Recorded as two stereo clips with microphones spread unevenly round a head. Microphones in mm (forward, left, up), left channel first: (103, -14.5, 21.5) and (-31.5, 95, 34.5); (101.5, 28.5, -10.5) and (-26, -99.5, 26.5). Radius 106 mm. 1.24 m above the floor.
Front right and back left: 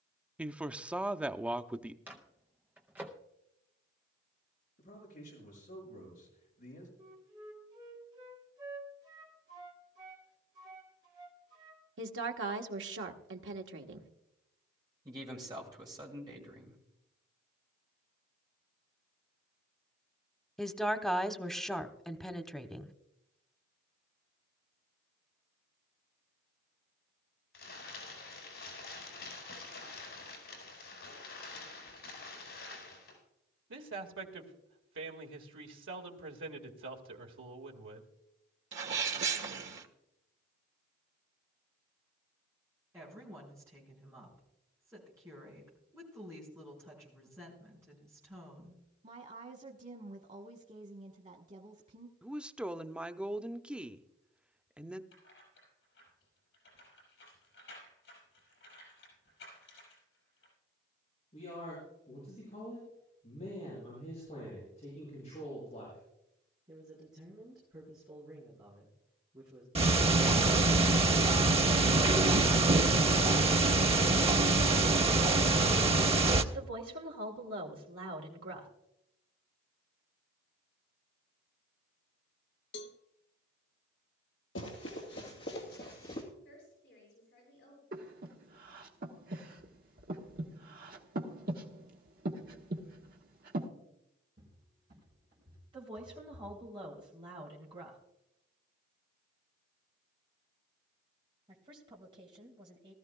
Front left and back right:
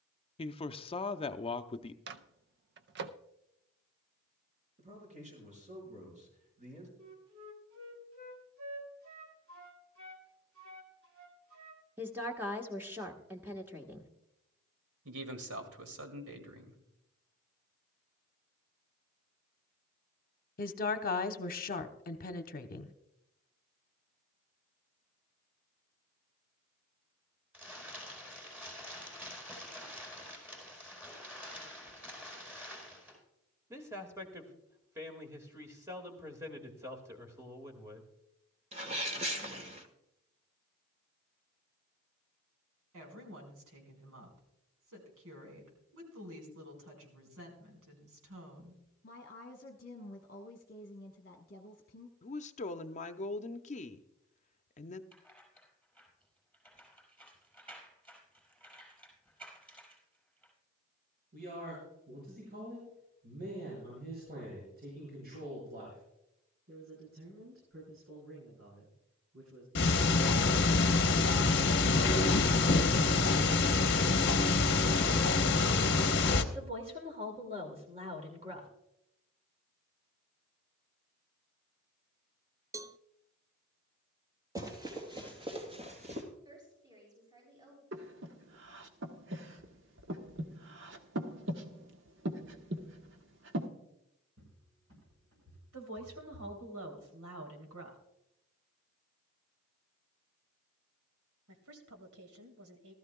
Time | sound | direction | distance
0.4 | a man speaking | 55° left | 0.6 m
2.1 | a microwave | 140° right | 0.6 m
4.8 | a man speaking | 80° right | 5.5 m
7.0 | a flute | 150° right | 1.9 m
12.0 | a woman speaking | 140° left | 1.3 m
15.1 | a man speaking | 150° right | 2 m
20.6 | a woman speaking | 45° left | 0.9 m
27.5 | crumpling | 55° right | 4.5 m
33.7 | a man speaking | 145° left | 1.9 m
38.7 | a sneeze | 160° left | 1.3 m
42.9 | a woman speaking | 140° right | 4.5 m
49.0 | a woman speaking | 90° left | 1.2 m
52.2 | a woman speaking | 55° left | 0.7 m
55.1 | keys jangling | 40° right | 5.5 m
61.3 | a man speaking | 95° right | 6 m
66.7 | a man speaking | 145° right | 8 m
69.8 | ticking | 80° left | 0.9 m
76.5 | a woman speaking | 160° left | 2.5 m
82.7 | a cowbell | 70° right | 0.5 m
84.5 | running footsteps | 70° right | 2.5 m
86.3 | a woman speaking | 65° right | 7.5 m
87.9 | breathing | 175° right | 1.1 m
94.4 | a cupboard door | 170° right | 6 m
95.7 | a woman speaking | 150° right | 3.5 m
101.5 | a woman speaking | 155° right | 2 m